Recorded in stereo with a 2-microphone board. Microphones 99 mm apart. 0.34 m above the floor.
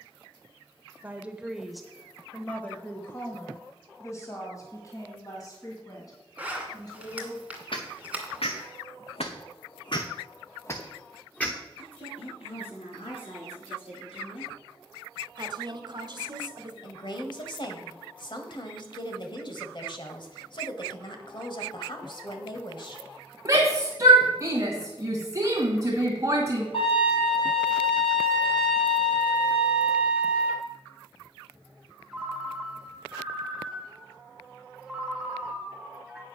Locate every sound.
1.0 s a woman speaking: 20° right (ahead or behind), 0.9 m; by 7.4 s 40° left (ahead or behind), 3.5 m
6.4 s a zipper: 15° right (ahead or behind), 2 m
7.7 s footsteps: 60° left (ahead or behind), 1.9 m; by 11.6 s 10° left (ahead or behind), 1.9 m
11.8 s a woman speaking: 70° left (ahead or behind), 4.5 m
15.4 s a woman speaking: 50° right (ahead or behind), 1.3 m
16.8 s a woman speaking: 55° left (ahead or behind), 1.3 m
23.4 s a shout: 30° right (ahead or behind), 1.7 m
26.7 s a trumpet: 65° left (ahead or behind), 1.7 m
32.1 s a ringtone: 5° right (ahead or behind), 1.7 m